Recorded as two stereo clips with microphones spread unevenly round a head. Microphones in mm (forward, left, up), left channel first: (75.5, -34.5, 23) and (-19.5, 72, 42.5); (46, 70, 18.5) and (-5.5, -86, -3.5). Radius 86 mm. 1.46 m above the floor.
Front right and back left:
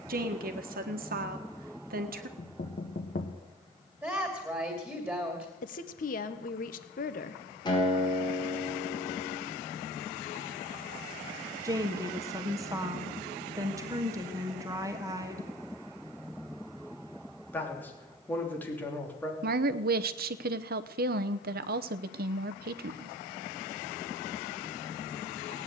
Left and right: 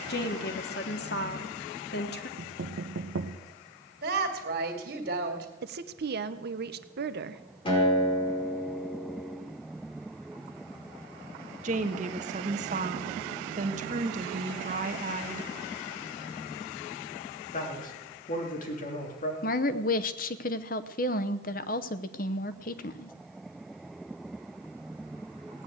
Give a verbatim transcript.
Jane gave a sudden sob, then turned. That's right, you don't. At six p.m., we reached Burdur. Jane gave a sudden sob, then turned to him dry-eyed. That was one of the two generals. Margaret wished she could have helped feeling that it also became more patronizing.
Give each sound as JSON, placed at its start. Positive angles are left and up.
{"t": 0.1, "sound": "a woman speaking", "azimuth_deg": 110, "distance_m": 1.6}
{"t": 2.4, "sound": "knocking", "azimuth_deg": -95, "distance_m": 1.2}
{"t": 4.0, "sound": "a woman speaking", "azimuth_deg": -150, "distance_m": 2.5}
{"t": 5.6, "sound": "a woman speaking", "azimuth_deg": -85, "distance_m": 1.1}
{"t": 7.7, "sound": "a guitar", "azimuth_deg": 10, "distance_m": 4.5}
{"t": 11.6, "sound": "a woman speaking", "azimuth_deg": -155, "distance_m": 1.3}
{"t": 17.5, "sound": "a man speaking", "azimuth_deg": 30, "distance_m": 3.0}
{"t": 19.4, "sound": "a woman speaking", "azimuth_deg": 115, "distance_m": 0.8}